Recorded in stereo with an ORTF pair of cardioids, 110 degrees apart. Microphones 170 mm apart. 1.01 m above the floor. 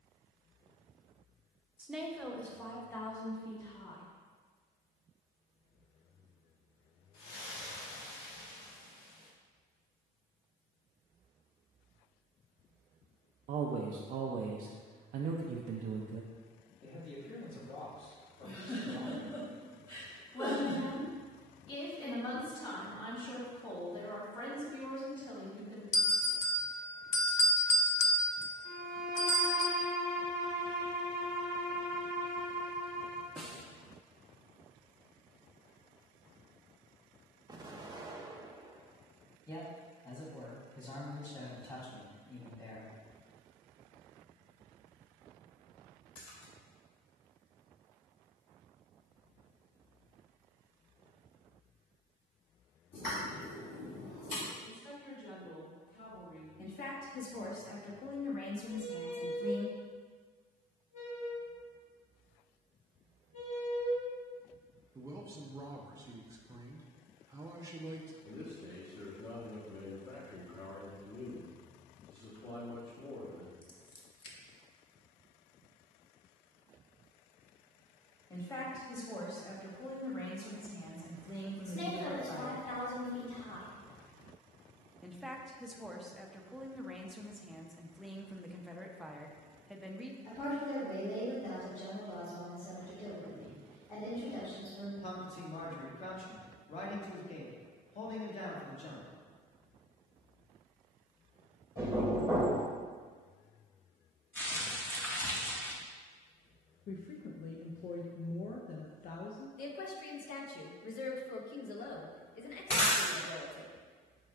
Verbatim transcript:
Snakeville is five thousand feet high. Always, always. I know that you've been doing good. They have the appearance of rocks. Well, um, if in a month's time I'm short of coal, there are friends of yours in Tilly who can... Yep, as it were, his arm reached out and touched me, even there. In fact, his horse, after pulling the reins from his hands and fleeing, the whelps and robbers, he exclaimed. How I should like to... In this case, there's not enough manufacturing power in the moon to supply much more of it. In fact, his horse, after pulling the reins from his hands and fleeing from the Snakeville is five thousand feet high. In fact, his horse, after pulling the reins from his hands and fleeing from the Confederate fire, had been re- A part of their way lay with that of General Oswald and Senator Dilworthy, and introductions from Tom could see Marjorie crouching, riding to his gate, holding him down from the jump. We frequently employed more than a thousand. The equestrian statue, reserved for kings alone, is an excellent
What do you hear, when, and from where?
1.8 s a woman speaking: 10° right, 0.7 m; by 4.0 s 25° left, 1.9 m
7.1 s a splash: 65° left, 1.2 m
13.5 s a man speaking: 55° right, 0.5 m
16.8 s a man speaking: 55° left, 1.7 m
18.4 s a giggle: 20° left, 1.5 m
20.3 s a woman speaking: 25° left, 1.7 m
25.9 s a bell: 50° left, 0.7 m
28.6 s a violin: 20° left, 1.1 m
33.4 s a snare drum: straight ahead, 0.7 m
37.5 s an explosion: 25° right, 0.5 m
39.5 s a man speaking: 25° left, 1.7 m
46.1 s a splash: 65° left, 1.4 m
52.9 s a pop: 60° left, 2.0 m
54.6 s a woman speaking: 65° left, 1.9 m
56.6 s a woman speaking: 55° left, 1.2 m
58.7 s a squeak: 45° left, 1.2 m
65.0 s a man speaking: 20° right, 0.5 m
68.2 s a man speaking: 55° left, 1.7 m
73.6 s scissors: 30° left, 0.8 m
78.3 s a woman speaking: 20° left, 1.4 m
81.7 s a woman speaking: 40° left, 1.7 m
85.0 s a woman speaking: straight ahead, 0.6 m
90.2 s a woman speaking: 45° left, 1.9 m
95.0 s a man speaking: 40° left, 1.2 m
101.8 s knocking: 15° right, 0.9 m
104.3 s crumpling: 10° left, 0.7 m
106.9 s a woman speaking: 55° left, 0.5 m
109.6 s a woman speaking: 65° left, 0.8 m
112.7 s breaking glass: 40° left, 1.6 m